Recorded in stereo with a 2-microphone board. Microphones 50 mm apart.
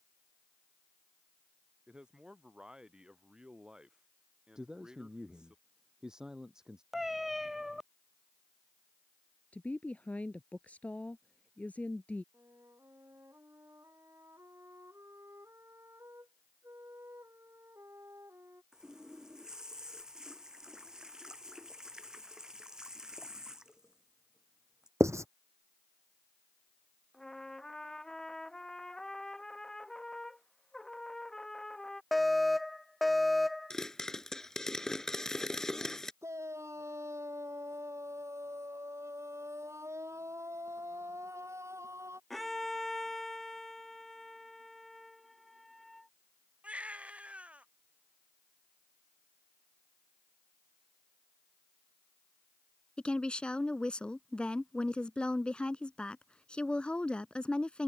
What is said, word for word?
It has more variety of real life. And to those who knew him, his silence can... To be behind a bookstall is indeed... He can be shown a whistle, then, when it is blown behind his back, he will hold up as many fingers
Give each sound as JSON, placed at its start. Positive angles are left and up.
{"t": 1.9, "sound": "a man speaking", "side_deg": -15}
{"t": 4.5, "sound": "a man speaking", "side_deg": -15}
{"t": 6.9, "sound": "a cat meowing", "side_deg": -5}
{"t": 9.5, "sound": "a woman speaking", "side_deg": 30}
{"t": 12.3, "sound": "a flute", "side_deg": -65}
{"t": 18.7, "sound": "a running tap", "side_deg": -15}
{"t": 25.0, "sound": "writing", "side_deg": -80}
{"t": 27.1, "sound": "a trumpet", "side_deg": 10}
{"t": 32.1, "sound": "a fire alarm", "side_deg": 0}
{"t": 33.7, "sound": "a pop", "side_deg": 10}
{"t": 36.2, "sound": "a shout", "side_deg": -75}
{"t": 42.3, "sound": "a violin", "side_deg": 5}
{"t": 46.6, "sound": "a baby crying", "side_deg": -25}
{"t": 53.0, "sound": "a woman speaking", "side_deg": 20}